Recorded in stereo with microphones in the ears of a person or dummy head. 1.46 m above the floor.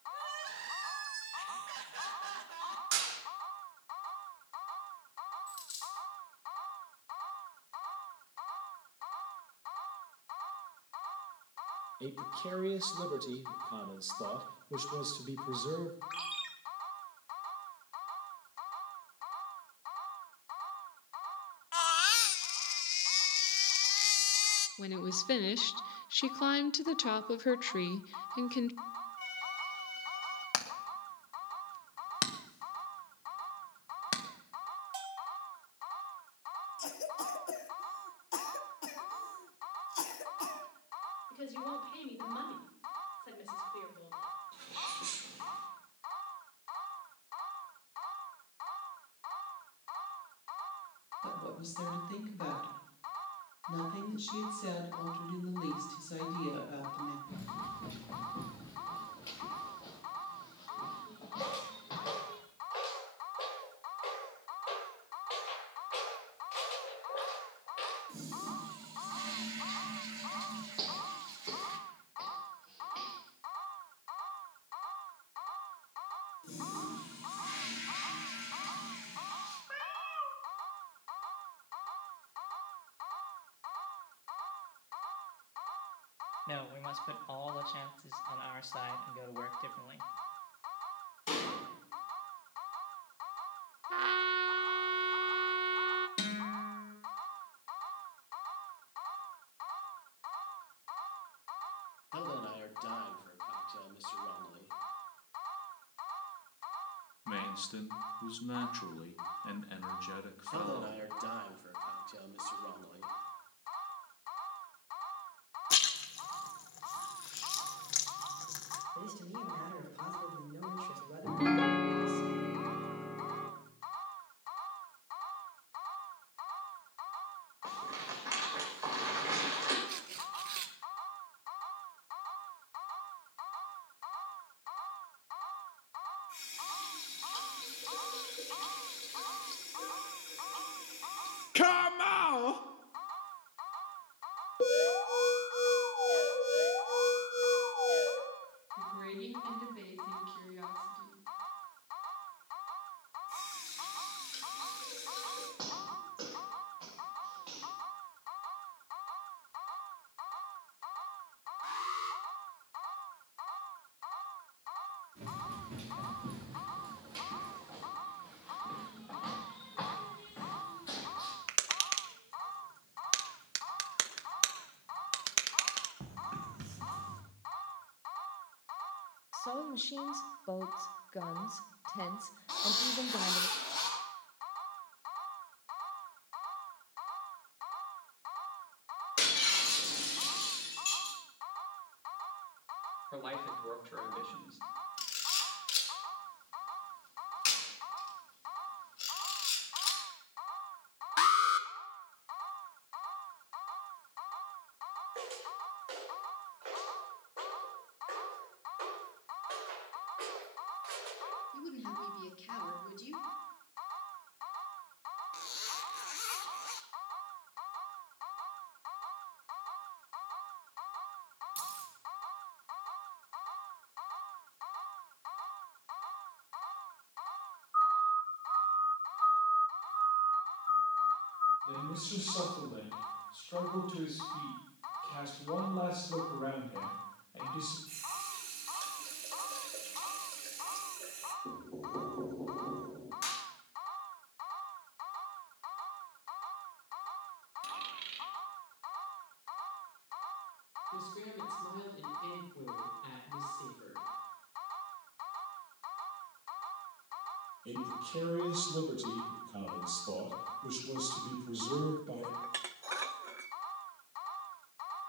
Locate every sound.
0.1 s crying: 80° right, 1.8 m
2.9 s a clap: 75° right (ahead or behind), 6 m
5.5 s a dropped coin: 60° left (ahead or behind), 6 m
12.0 s a man speaking: 15° right (ahead or behind), 1.8 m
16.1 s a ringtone: 5° right (ahead or behind), 1.9 m
21.7 s a baby crying: 75° left (ahead or behind), 0.8 m
24.8 s a woman speaking: 55° left (ahead or behind), 0.6 m
29.2 s a violin: 75° left (ahead or behind), 5 m
30.5 s hammering: 80° left, 1.3 m
34.9 s a bell: 25° right (ahead or behind), 1.7 m
36.8 s a cough: 70° left (ahead or behind), 1.1 m
41.3 s a woman speaking: 65° left (ahead or behind), 5.5 m
44.5 s a sneeze: 55° right (ahead or behind), 5 m
51.2 s a woman speaking: 60° left (ahead or behind), 8 m
57.3 s running footsteps: 20° left (ahead or behind), 5 m; by 62.4 s 30° left (ahead or behind), 8 m
61.4 s footsteps: 25° left (ahead or behind), 6.5 m; by 68.0 s 60° left (ahead or behind), 6 m
68.1 s a toilet flushing: 20° right (ahead or behind), 2.5 m
70.8 s footsteps: 20° right (ahead or behind), 4 m; by 73.2 s 5° left (ahead or behind), 6.5 m
76.4 s a toilet flushing: 75° left (ahead or behind), 8 m
79.7 s a cat meowing: centre (ahead or behind), 4.5 m
86.5 s a man speaking: 20° left (ahead or behind), 1.3 m
91.3 s a door slam: 40° left (ahead or behind), 7.5 m
93.9 s a trumpet: 25° right (ahead or behind), 0.7 m
96.2 s a guitar: 55° left (ahead or behind), 2.5 m
102.1 s a man speaking: 55° left (ahead or behind), 2.5 m
107.2 s a man speaking: 80° left, 1.8 m
110.5 s a man speaking: 60° right (ahead or behind), 2 m
115.7 s a splash: 65° left (ahead or behind), 1.1 m
119.0 s a man speaking: 55° right (ahead or behind), 6.5 m
121.2 s a piano: 5° right (ahead or behind), 1.8 m
127.6 s a rattle: 25° right (ahead or behind), 6.5 m
129.9 s tearing paper: 50° right (ahead or behind), 1.4 m
136.3 s a running tap: 45° left (ahead or behind), 8 m
141.6 s a shout: 35° left (ahead or behind), 0.6 m
144.6 s an alarm: 40° left (ahead or behind), 1.8 m
148.8 s a woman speaking: centre (ahead or behind), 8.5 m
153.3 s a running tap: 75° left (ahead or behind), 9 m
155.6 s footsteps: 30° right (ahead or behind), 6 m; by 157.7 s 40° right (ahead or behind), 6 m
161.6 s an alarm: 70° left (ahead or behind), 9.5 m
165.2 s running footsteps: 45° right (ahead or behind), 7 m; by 171.3 s 20° left (ahead or behind), 7 m
171.5 s tapping: 70° right (ahead or behind), 1.1 m
176.0 s footsteps: 50° right (ahead or behind), 3.5 m; by 177.2 s 70° right (ahead or behind), 4 m
179.3 s a woman speaking: 20° left (ahead or behind), 1.1 m
182.5 s a zipper: 30° left (ahead or behind), 9.5 m
189.2 s breaking glass: 55° left (ahead or behind), 9.5 m
193.1 s a man speaking: 5° left (ahead or behind), 6.5 m
195.0 s a camera shutter: 75° left (ahead or behind), 6.5 m
201.2 s an alarm: 65° left (ahead or behind), 1.6 m
205.2 s footsteps: 40° right (ahead or behind), 6 m; by 211.4 s 65° right (ahead or behind), 7.5 m
211.5 s a woman speaking: 65° left (ahead or behind), 4 m
215.3 s a zipper: 50° left (ahead or behind), 0.9 m
221.6 s a dropped coin: 15° right (ahead or behind), 6.5 m
227.7 s a siren: 10° left (ahead or behind), 8 m; by 231.6 s 30° left (ahead or behind), 7.5 m
231.7 s a man speaking: 25° left (ahead or behind), 7.5 m
237.9 s a running tap: 55° right (ahead or behind), 3 m
241.4 s knocking: centre (ahead or behind), 6 m
243.2 s a clap: 50° left (ahead or behind), 2.5 m
247.6 s a dropped coin: 50° right (ahead or behind), 3.5 m
250.9 s a man speaking: 80° left, 5 m
257.6 s a man speaking: 40° right (ahead or behind), 8 m
262.4 s dishes clattering: 20° right (ahead or behind), 0.8 m